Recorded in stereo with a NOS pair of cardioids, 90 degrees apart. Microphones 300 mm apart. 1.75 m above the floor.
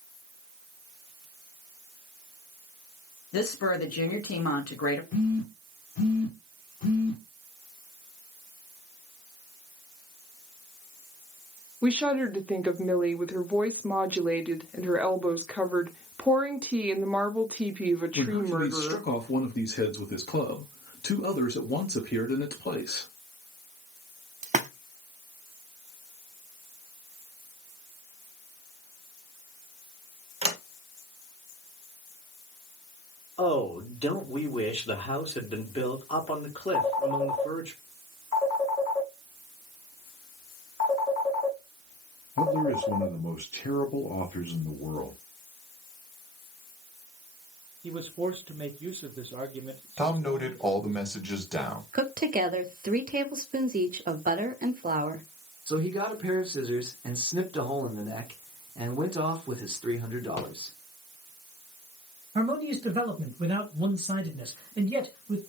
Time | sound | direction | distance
3.3 | a woman speaking | 55° left | 1.1 m
5.1 | a phone buzzing | 25° left | 1.8 m
11.8 | a woman speaking | 5° right | 0.8 m
18.1 | a man speaking | 35° left | 1.0 m
24.4 | a splash | 25° right | 0.6 m
30.4 | a sliding door | 20° right | 1.3 m
33.4 | a man speaking | 20° left | 1.8 m
36.7 | a phone ringing | 30° left | 2 m
42.4 | a man speaking | 25° left | 1.2 m
47.8 | a man speaking | 20° right | 1.7 m
50.0 | a man speaking | straight ahead | 1.9 m
51.9 | a woman speaking | 30° right | 0.7 m
55.7 | a man speaking | 15° right | 1.8 m
60.4 | a rattle | 10° left | 1.8 m
62.4 | a man speaking | 15° right | 1.9 m